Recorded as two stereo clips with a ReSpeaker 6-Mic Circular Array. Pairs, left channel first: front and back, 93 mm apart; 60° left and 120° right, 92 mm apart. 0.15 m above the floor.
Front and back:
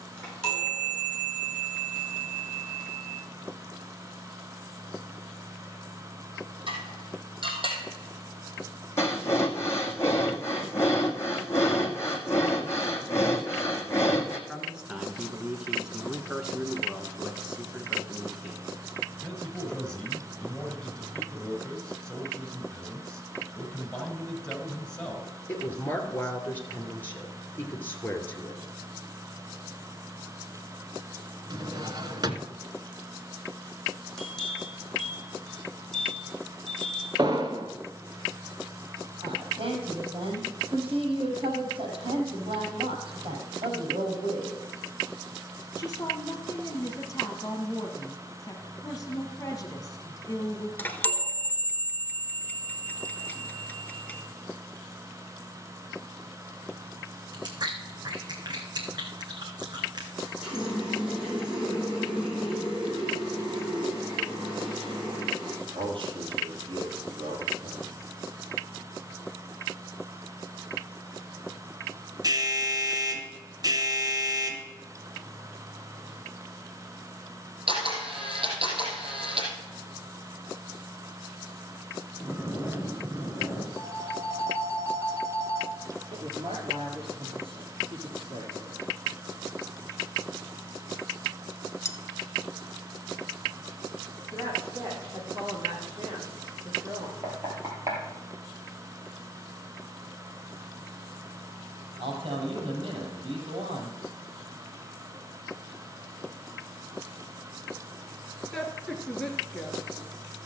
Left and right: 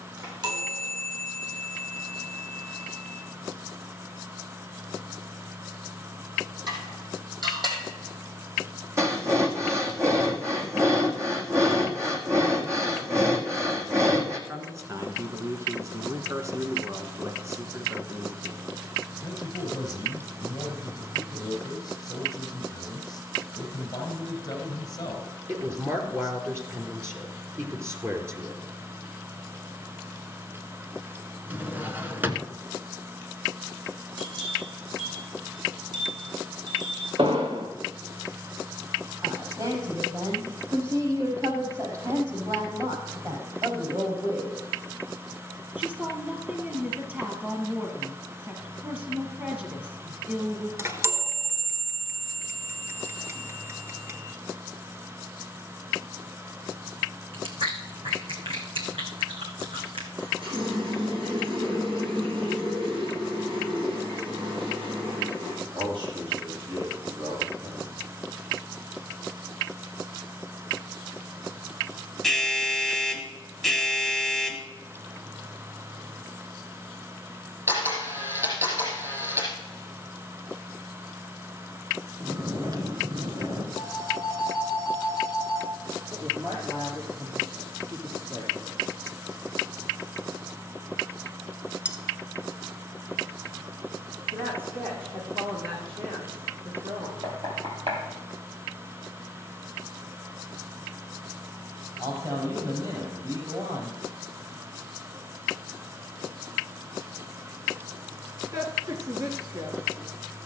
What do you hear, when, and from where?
0.2 s a chime: 80° right, 6 m
6.7 s dishes clattering: 155° right, 3.5 m
9.0 s breathing: 65° right, 1.5 m
14.5 s a man speaking: 100° right, 1.4 m
19.1 s a man speaking: 75° left, 2 m
25.5 s a woman speaking: 65° right, 2.5 m
31.5 s a drawer: straight behind, 1.0 m
34.2 s a bell: 85° right, 4 m
37.2 s an explosion: 135° right, 1.9 m
39.2 s a woman speaking: 170° right, 5 m
45.8 s a woman speaking: 55° right, 3 m
50.8 s a chime: 65° right, 0.9 m
57.3 s chewing: 140° right, 1.7 m
60.2 s a running tap: 100° right, 3.5 m
65.7 s a man speaking: 155° right, 4.5 m
72.2 s an alarm: 150° left, 2 m
77.7 s a camera shutter: straight behind, 4.5 m
82.2 s snoring: 125° right, 1.6 m
83.8 s a phone ringing: 130° right, 1.8 m
86.1 s a woman speaking: 165° right, 3.5 m
91.8 s cutlery clinking: 45° right, 1.0 m
94.3 s a woman speaking: 110° right, 6.5 m
97.0 s knocking: 130° right, 3 m
102.0 s a man speaking: 170° right, 5 m
108.5 s a woman speaking: 85° right, 2.5 m